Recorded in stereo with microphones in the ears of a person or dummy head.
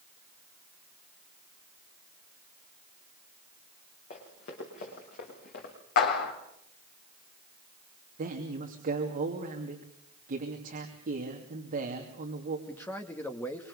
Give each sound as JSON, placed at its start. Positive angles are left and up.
{"t": 4.1, "sound": "running footsteps", "side_deg": 35, "distance_m": 8.5}
{"t": 6.0, "sound": "a clap", "side_deg": 55, "distance_m": 3.5}
{"t": 8.2, "sound": "a man speaking", "side_deg": -40, "distance_m": 3.0}
{"t": 12.7, "sound": "a man speaking", "side_deg": 10, "distance_m": 1.7}